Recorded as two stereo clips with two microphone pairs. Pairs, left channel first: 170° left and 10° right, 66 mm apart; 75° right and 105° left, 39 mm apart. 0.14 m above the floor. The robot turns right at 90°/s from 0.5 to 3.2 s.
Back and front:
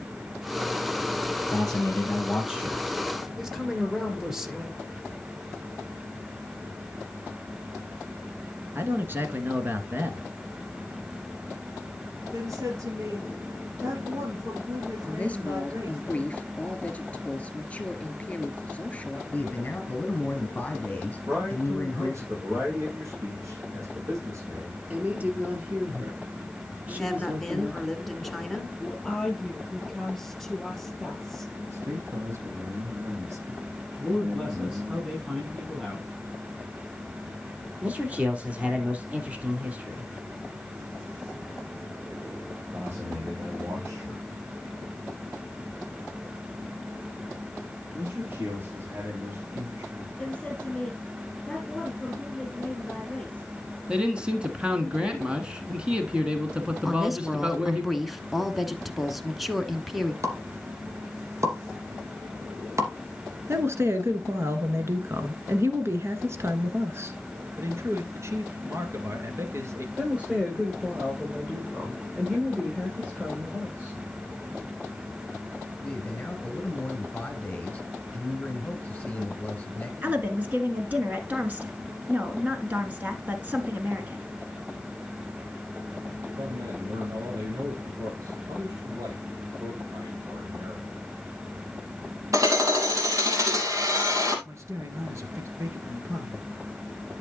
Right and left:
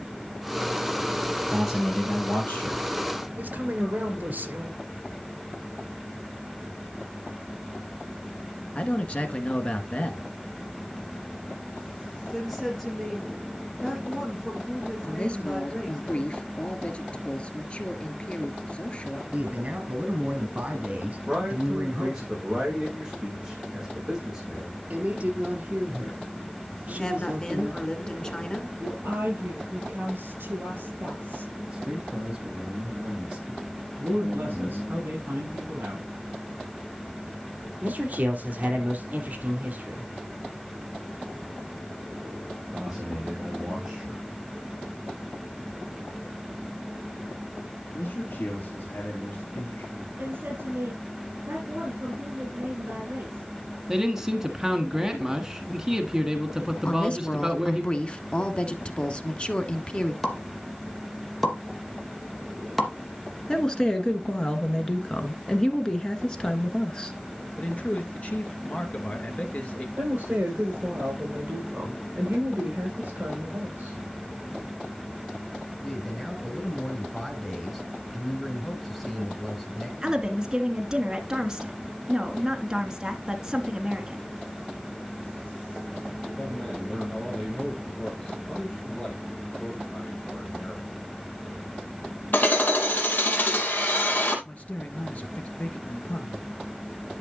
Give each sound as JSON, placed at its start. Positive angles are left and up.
{"t": 1.5, "sound": "a man speaking", "azimuth_deg": 175, "distance_m": 3.5}
{"t": 3.4, "sound": "a woman speaking", "azimuth_deg": 70, "distance_m": 2.5}
{"t": 8.8, "sound": "a man speaking", "azimuth_deg": -45, "distance_m": 1.4}
{"t": 12.3, "sound": "a woman speaking", "azimuth_deg": 10, "distance_m": 3.0}
{"t": 15.0, "sound": "a woman speaking", "azimuth_deg": -120, "distance_m": 2.5}
{"t": 19.3, "sound": "a man speaking", "azimuth_deg": 115, "distance_m": 1.6}
{"t": 21.3, "sound": "a man speaking", "azimuth_deg": 30, "distance_m": 6.0}
{"t": 24.9, "sound": "a woman speaking", "azimuth_deg": 55, "distance_m": 3.0}
{"t": 26.9, "sound": "a woman speaking", "azimuth_deg": -110, "distance_m": 1.7}
{"t": 28.8, "sound": "a woman speaking", "azimuth_deg": 80, "distance_m": 5.0}
{"t": 31.6, "sound": "a man speaking", "azimuth_deg": 35, "distance_m": 3.5}
{"t": 34.0, "sound": "a man speaking", "azimuth_deg": 70, "distance_m": 7.5}
{"t": 37.8, "sound": "a man speaking", "azimuth_deg": 55, "distance_m": 3.0}
{"t": 42.7, "sound": "a man speaking", "azimuth_deg": 35, "distance_m": 3.5}
{"t": 47.9, "sound": "a man speaking", "azimuth_deg": -60, "distance_m": 3.0}
{"t": 50.2, "sound": "a woman speaking", "azimuth_deg": 90, "distance_m": 2.5}
{"t": 53.9, "sound": "a man speaking", "azimuth_deg": 35, "distance_m": 1.3}
{"t": 56.9, "sound": "a woman speaking", "azimuth_deg": -95, "distance_m": 1.2}
{"t": 60.2, "sound": "a pop", "azimuth_deg": 10, "distance_m": 2.5}
{"t": 63.5, "sound": "a woman speaking", "azimuth_deg": -20, "distance_m": 1.6}
{"t": 67.6, "sound": "a man speaking", "azimuth_deg": -40, "distance_m": 1.9}
{"t": 70.0, "sound": "a woman speaking", "azimuth_deg": 60, "distance_m": 7.0}
{"t": 75.8, "sound": "a man speaking", "azimuth_deg": -155, "distance_m": 1.5}
{"t": 80.0, "sound": "a woman speaking", "azimuth_deg": 35, "distance_m": 1.5}
{"t": 86.4, "sound": "a man speaking", "azimuth_deg": 0, "distance_m": 4.0}
{"t": 92.3, "sound": "hammering", "azimuth_deg": -40, "distance_m": 3.0}
{"t": 94.5, "sound": "a man speaking", "azimuth_deg": -40, "distance_m": 1.9}